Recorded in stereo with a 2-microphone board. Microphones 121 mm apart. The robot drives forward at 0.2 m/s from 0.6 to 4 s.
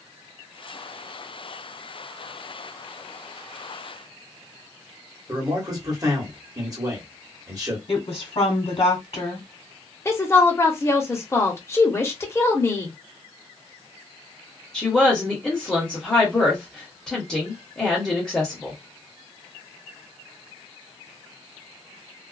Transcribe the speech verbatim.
The remark was profound in its way, and shook. It was from the doctor. This is all Graciosa's fault. She wished to kill me. She was, in the insolence of high birth, tempting and inaccessible.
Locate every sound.
5.3 s a man speaking: 30° right (ahead or behind), 1.3 m
7.9 s a woman speaking: 45° left (ahead or behind), 1.2 m
10.1 s a woman speaking: 25° left (ahead or behind), 0.8 m
14.7 s a woman speaking: 5° left (ahead or behind), 1.2 m